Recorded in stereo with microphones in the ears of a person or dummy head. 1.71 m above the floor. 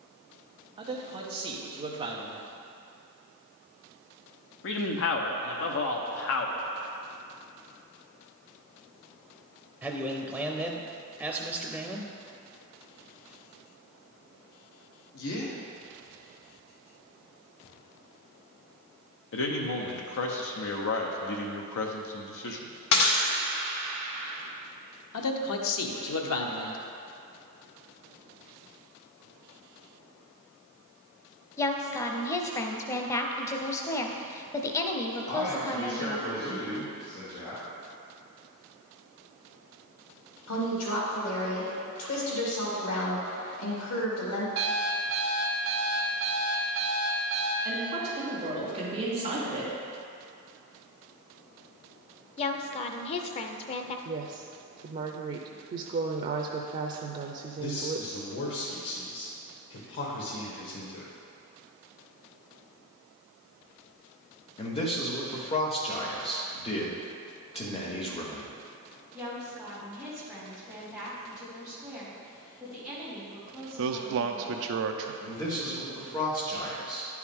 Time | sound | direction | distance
0.8 | a man speaking | 30° right (ahead or behind) | 1.0 m
4.6 | a man speaking | 55° left (ahead or behind) | 0.7 m
9.8 | a man speaking | 5° right (ahead or behind) | 0.5 m
15.1 | a man speaking | 70° left (ahead or behind) | 1.3 m
19.3 | a man speaking | 65° left (ahead or behind) | 0.8 m
22.9 | breaking glass | 65° left (ahead or behind) | 2 m
25.1 | a man speaking | 80° left | 0.8 m
31.6 | a woman speaking | 20° left (ahead or behind) | 0.6 m
35.3 | a man speaking | 40° left (ahead or behind) | 1.9 m
40.5 | a woman speaking | 75° left (ahead or behind) | 2 m
44.5 | an alarm clock | 60° right (ahead or behind) | 1.4 m
47.6 | a woman speaking | 30° right (ahead or behind) | 2.5 m
52.4 | a woman speaking | 35° left (ahead or behind) | 0.5 m
54.0 | a woman speaking | 40° right (ahead or behind) | 0.5 m
57.6 | a man speaking | 65° left (ahead or behind) | 1.1 m
64.6 | a man speaking | 25° left (ahead or behind) | 1.0 m
69.1 | a woman speaking | 10° right (ahead or behind) | 3 m
73.8 | a man speaking | 60° right (ahead or behind) | 0.5 m
75.2 | a man speaking | 15° left (ahead or behind) | 2 m